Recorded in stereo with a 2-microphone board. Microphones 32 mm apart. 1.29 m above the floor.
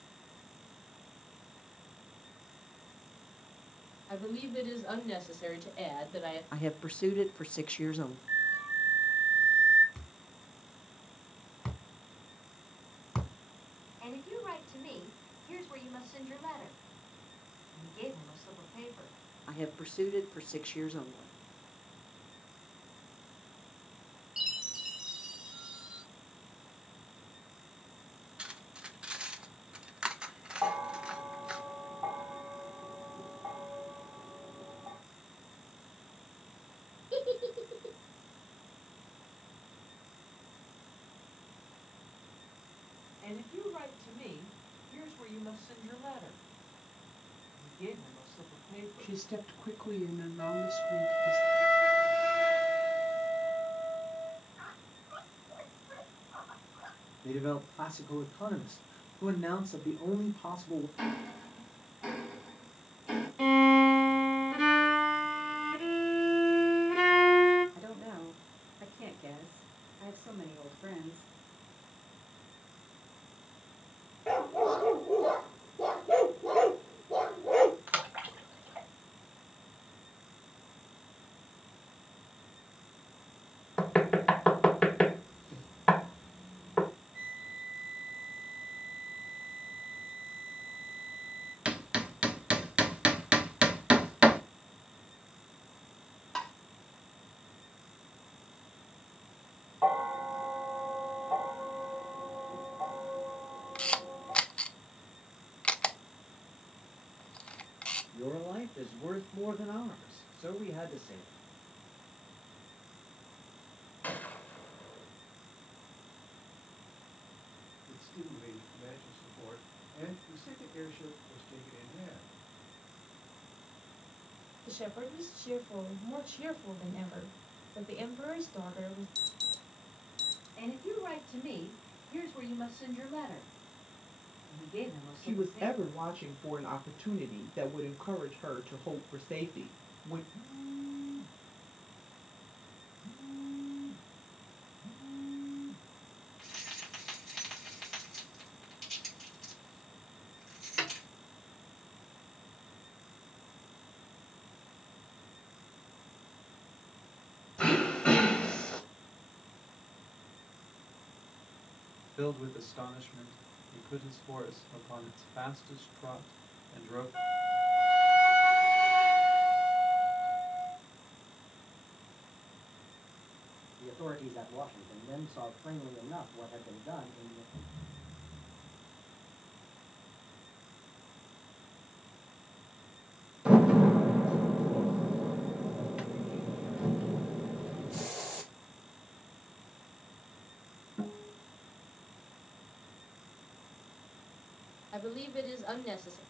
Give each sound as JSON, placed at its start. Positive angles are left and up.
{"t": 4.1, "sound": "a woman speaking", "side_deg": 20, "distance_m": 2.5}
{"t": 6.5, "sound": "a woman speaking", "side_deg": 35, "distance_m": 0.6}
{"t": 8.3, "sound": "a flute", "side_deg": -65, "distance_m": 0.8}
{"t": 9.9, "sound": "a thud", "side_deg": 15, "distance_m": 2.5}
{"t": 14.0, "sound": "a woman speaking", "side_deg": -20, "distance_m": 4.0}
{"t": 19.5, "sound": "a woman speaking", "side_deg": 30, "distance_m": 0.9}
{"t": 24.4, "sound": "a chime", "side_deg": -25, "distance_m": 1.1}
{"t": 28.4, "sound": "cutlery clinking", "side_deg": -30, "distance_m": 0.7}
{"t": 30.6, "sound": "a bell", "side_deg": -50, "distance_m": 1.4}
{"t": 37.1, "sound": "a giggle", "side_deg": -45, "distance_m": 2.0}
{"t": 43.2, "sound": "a woman speaking", "side_deg": -5, "distance_m": 3.5}
{"t": 49.0, "sound": "a woman speaking", "side_deg": 10, "distance_m": 3.5}
{"t": 50.4, "sound": "a flute", "side_deg": -10, "distance_m": 1.3}
{"t": 54.6, "sound": "a squeak", "side_deg": -10, "distance_m": 3.0}
{"t": 57.2, "sound": "a man speaking", "side_deg": 15, "distance_m": 1.0}
{"t": 61.0, "sound": "ticking", "side_deg": -25, "distance_m": 4.0}
{"t": 63.4, "sound": "a violin", "side_deg": -15, "distance_m": 1.4}
{"t": 67.8, "sound": "a woman speaking", "side_deg": -75, "distance_m": 1.5}
{"t": 74.3, "sound": "a dog barking", "side_deg": 15, "distance_m": 1.0}
{"t": 77.9, "sound": "a splash", "side_deg": -65, "distance_m": 1.4}
{"t": 83.8, "sound": "knocking", "side_deg": 25, "distance_m": 0.8}
{"t": 87.1, "sound": "a flute", "side_deg": -25, "distance_m": 3.5}
{"t": 91.7, "sound": "hammering", "side_deg": -35, "distance_m": 1.1}
{"t": 96.3, "sound": "tapping", "side_deg": 10, "distance_m": 1.2}
{"t": 99.8, "sound": "a bell", "side_deg": -55, "distance_m": 1.9}
{"t": 103.8, "sound": "a camera shutter", "side_deg": 35, "distance_m": 0.5}
{"t": 108.1, "sound": "a man speaking", "side_deg": -15, "distance_m": 3.5}
{"t": 114.0, "sound": "a gunshot", "side_deg": 65, "distance_m": 0.8}
{"t": 117.9, "sound": "a man speaking", "side_deg": -20, "distance_m": 3.0}
{"t": 124.7, "sound": "a woman speaking", "side_deg": -35, "distance_m": 2.5}
{"t": 129.2, "sound": "an alarm", "side_deg": 20, "distance_m": 1.9}
{"t": 130.6, "sound": "a woman speaking", "side_deg": 10, "distance_m": 2.5}
{"t": 135.2, "sound": "a woman speaking", "side_deg": -35, "distance_m": 0.9}
{"t": 140.3, "sound": "a phone buzzing", "side_deg": 10, "distance_m": 2.0}
{"t": 146.4, "sound": "keys jangling", "side_deg": 0, "distance_m": 3.5}
{"t": 150.8, "sound": "a snare drum", "side_deg": -10, "distance_m": 4.0}
{"t": 157.6, "sound": "throat clearing", "side_deg": 20, "distance_m": 1.6}
{"t": 162.2, "sound": "a man speaking", "side_deg": 0, "distance_m": 2.0}
{"t": 167.1, "sound": "a flute", "side_deg": -25, "distance_m": 3.5}
{"t": 173.8, "sound": "a man speaking", "side_deg": -30, "distance_m": 2.0}
{"t": 177.5, "sound": "a thud", "side_deg": 0, "distance_m": 1.4}
{"t": 183.4, "sound": "a door slam", "side_deg": -35, "distance_m": 1.1}
{"t": 187.9, "sound": "a hiss", "side_deg": -5, "distance_m": 4.0}
{"t": 191.0, "sound": "a guitar", "side_deg": -25, "distance_m": 4.0}
{"t": 194.9, "sound": "a woman speaking", "side_deg": 20, "distance_m": 1.3}